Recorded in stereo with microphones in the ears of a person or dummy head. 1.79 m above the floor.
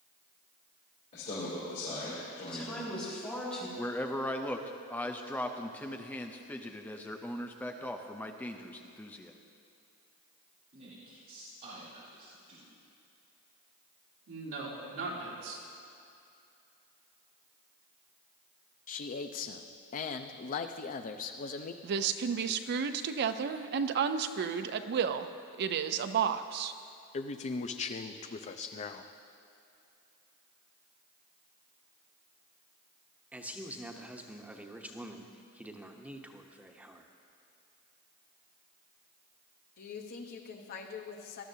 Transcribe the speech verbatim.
I still looked aside. The time was far too... Wherever I looked, eyes dropped and timid hands fidgeted as their owners backed off from my dangerous enthusiasm. In any case, I am not his dude. No, not his. She ate some, and, like the others, was a meat... This can be screwed together and unscrewed at will. It is a box. Everything was changed with us now. As he was now the husband of a rich woman, he did not need to work very hard. Do you think you can find her with such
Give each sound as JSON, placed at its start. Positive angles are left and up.
{"t": 1.1, "sound": "a man speaking", "side_deg": 35, "distance_m": 3.5}
{"t": 2.5, "sound": "a woman speaking", "side_deg": 5, "distance_m": 4.5}
{"t": 3.8, "sound": "a man speaking", "side_deg": 5, "distance_m": 0.6}
{"t": 10.7, "sound": "a man speaking", "side_deg": -50, "distance_m": 4.5}
{"t": 14.3, "sound": "a man speaking", "side_deg": -80, "distance_m": 3.0}
{"t": 18.9, "sound": "a man speaking", "side_deg": 40, "distance_m": 0.6}
{"t": 21.8, "sound": "a woman speaking", "side_deg": -60, "distance_m": 0.6}
{"t": 27.1, "sound": "a man speaking", "side_deg": 30, "distance_m": 0.6}
{"t": 33.3, "sound": "a man speaking", "side_deg": -5, "distance_m": 0.9}
{"t": 39.8, "sound": "a woman speaking", "side_deg": 50, "distance_m": 1.1}